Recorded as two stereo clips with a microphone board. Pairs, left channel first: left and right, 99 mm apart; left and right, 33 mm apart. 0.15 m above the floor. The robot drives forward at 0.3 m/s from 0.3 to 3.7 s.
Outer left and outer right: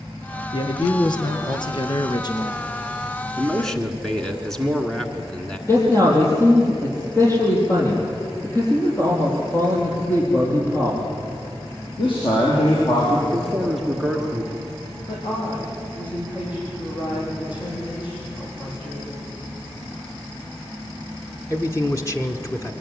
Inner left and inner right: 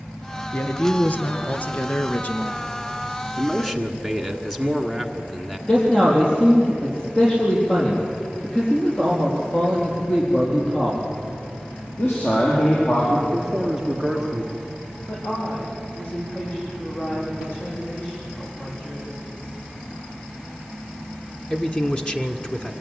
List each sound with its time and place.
0.5 s a man speaking: 50° left (ahead or behind), 1.5 m; by 2.6 s 45° left (ahead or behind), 1.6 m
3.4 s a man speaking: 5° left (ahead or behind), 1.6 m
5.7 s a man speaking: 25° left (ahead or behind), 4 m
12.0 s a man speaking: 60° left (ahead or behind), 5.5 m
13.3 s a man speaking: 5° right (ahead or behind), 2 m
15.1 s a woman speaking: 55° left (ahead or behind), 9 m
21.5 s a man speaking: 30° left (ahead or behind), 1.3 m